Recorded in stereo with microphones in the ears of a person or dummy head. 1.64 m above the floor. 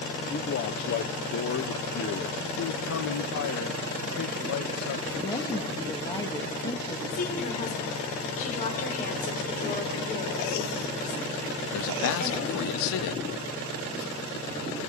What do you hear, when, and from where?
0.3 s a man speaking: 50° left (ahead or behind), 0.8 m
2.6 s a man speaking: 65° left (ahead or behind), 1.5 m
5.2 s a woman speaking: 20° left (ahead or behind), 2.5 m
7.1 s a woman speaking: 40° left (ahead or behind), 6.5 m
11.7 s a man speaking: 70° left (ahead or behind), 0.5 m